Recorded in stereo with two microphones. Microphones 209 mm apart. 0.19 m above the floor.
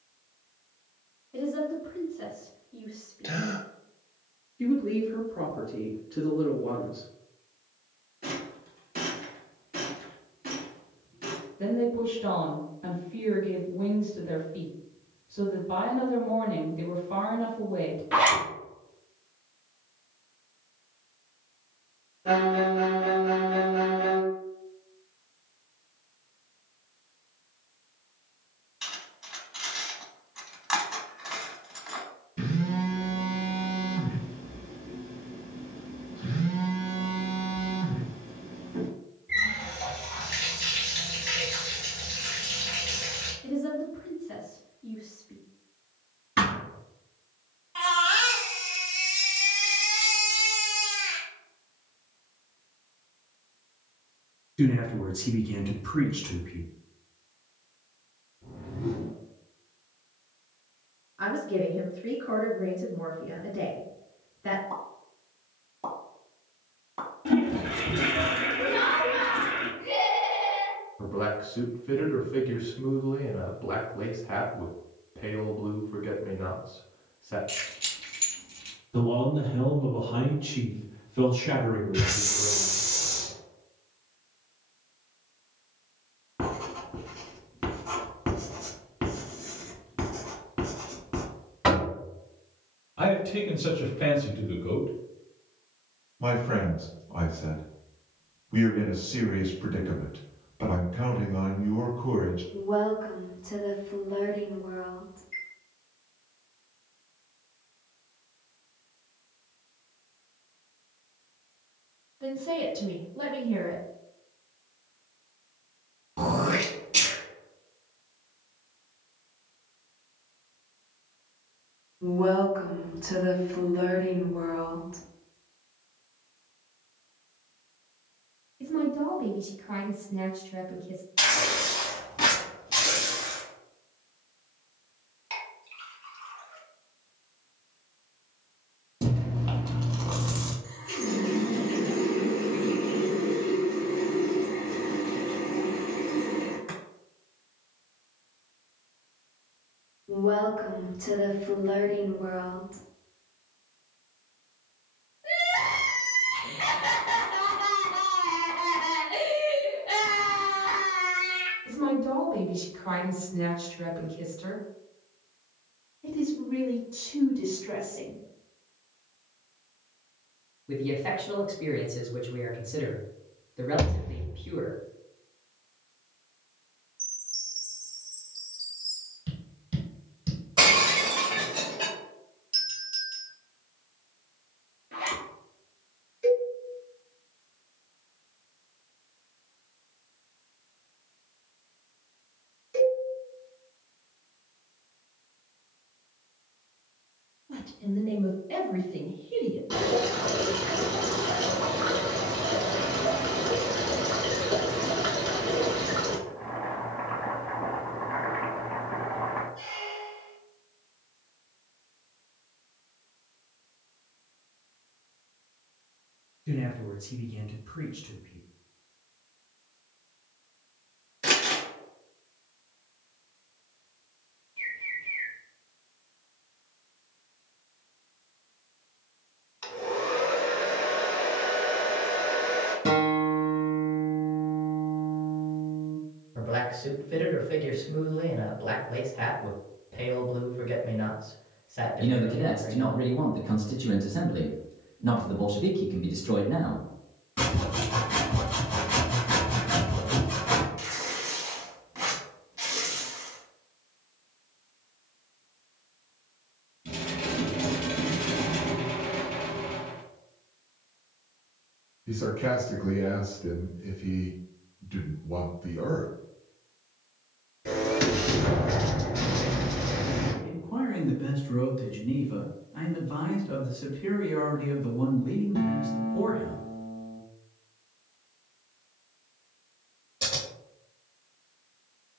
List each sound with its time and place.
1.3 s a woman speaking: 15° right (ahead or behind), 1.5 m
3.2 s a gasp: 15° left (ahead or behind), 0.5 m
4.6 s a woman speaking: centre (ahead or behind), 1.7 m
8.2 s a rattle: 45° right (ahead or behind), 0.6 m
11.6 s a woman speaking: 45° right (ahead or behind), 1.9 m
18.1 s a zipper: 5° right (ahead or behind), 0.7 m
22.2 s a violin: 30° right (ahead or behind), 1.3 m
28.8 s cutlery clinking: centre (ahead or behind), 0.6 m
32.4 s a phone buzzing: 40° right (ahead or behind), 1.0 m
39.3 s a running tap: 65° right (ahead or behind), 1.7 m
43.4 s a woman speaking: 5° right (ahead or behind), 1.8 m
46.4 s a thud: 55° right (ahead or behind), 1.5 m
47.8 s a baby crying: 30° right (ahead or behind), 1.1 m
54.6 s a man speaking: centre (ahead or behind), 1.6 m
58.4 s a whoosh: 55° right (ahead or behind), 1.7 m
61.2 s a woman speaking: 15° right (ahead or behind), 1.7 m
64.7 s a pop: 25° right (ahead or behind), 0.8 m
67.2 s a toilet flushing: 35° right (ahead or behind), 1.0 m
68.7 s laughter: 10° left (ahead or behind), 1.7 m
71.0 s a man speaking: 10° left (ahead or behind), 1.2 m
77.5 s keys jangling: 25° right (ahead or behind), 0.7 m
78.9 s a man speaking: 25° right (ahead or behind), 1.8 m
81.9 s a hiss: 55° left (ahead or behind), 0.7 m
86.4 s writing: 15° right (ahead or behind), 1.4 m
91.6 s knocking: centre (ahead or behind), 0.7 m
93.0 s a man speaking: 40° right (ahead or behind), 2.0 m
96.2 s a man speaking: 30° right (ahead or behind), 1.4 m
102.5 s a woman speaking: 20° left (ahead or behind), 1.1 m
105.3 s a chime: 35° right (ahead or behind), 0.8 m
112.2 s a woman speaking: 25° right (ahead or behind), 1.2 m
116.2 s throat clearing: 35° right (ahead or behind), 0.6 m
122.0 s a woman speaking: 10° right (ahead or behind), 1.2 m
128.6 s a woman speaking: 30° right (ahead or behind), 1.1 m
131.2 s tearing paper: 20° left (ahead or behind), 1.0 m
135.3 s a clink: 30° right (ahead or behind), 1.5 m
139.0 s chewing: 20° right (ahead or behind), 0.6 m
140.6 s a running tap: 50° right (ahead or behind), 1.6 m
146.7 s chopping: 75° right (ahead or behind), 1.5 m
150.1 s a woman speaking: 45° right (ahead or behind), 1.7 m
155.2 s crying: 30° left (ahead or behind), 0.9 m
161.7 s a woman speaking: 20° right (ahead or behind), 1.7 m
166.0 s a woman speaking: 10° right (ahead or behind), 1.5 m
170.7 s a man speaking: 5° right (ahead or behind), 1.3 m
173.8 s a thud: 65° right (ahead or behind), 1.3 m
177.0 s a chime: 70° right (ahead or behind), 1.0 m
179.3 s tapping: 75° right (ahead or behind), 1.5 m
180.6 s breaking glass: 20° right (ahead or behind), 1.1 m
182.5 s a doorbell: 25° right (ahead or behind), 1.6 m
184.9 s a zipper: 50° right (ahead or behind), 0.8 m
186.2 s a cowbell: 40° right (ahead or behind), 1.6 m
192.7 s a cowbell: 25° right (ahead or behind), 1.8 m
197.5 s a woman speaking: 40° right (ahead or behind), 1.9 m
199.7 s dripping: 20° right (ahead or behind), 0.6 m
206.3 s boiling: 5° right (ahead or behind), 1.0 m
209.6 s a squeak: 75° right (ahead or behind), 0.9 m
216.5 s a man speaking: 20° left (ahead or behind), 1.1 m
221.2 s crumpling: 40° right (ahead or behind), 1.5 m
224.6 s a bird: 25° right (ahead or behind), 1.6 m
229.6 s a hair dryer: 10° left (ahead or behind), 0.7 m
232.8 s a guitar: 30° right (ahead or behind), 1.4 m
236.3 s a man speaking: 40° right (ahead or behind), 1.5 m
242.0 s a man speaking: 15° right (ahead or behind), 1.1 m
247.4 s sawing: 10° left (ahead or behind), 1.1 m
250.8 s tearing paper: 15° right (ahead or behind), 0.7 m
256.9 s dishes clattering: 40° right (ahead or behind), 0.9 m
262.1 s a man speaking: 10° right (ahead or behind), 1.0 m
267.6 s an explosion: 45° right (ahead or behind), 1.8 m
270.4 s a man speaking: 5° left (ahead or behind), 1.2 m
275.6 s a guitar: 55° right (ahead or behind), 0.8 m
280.2 s scissors: 70° right (ahead or behind), 1.4 m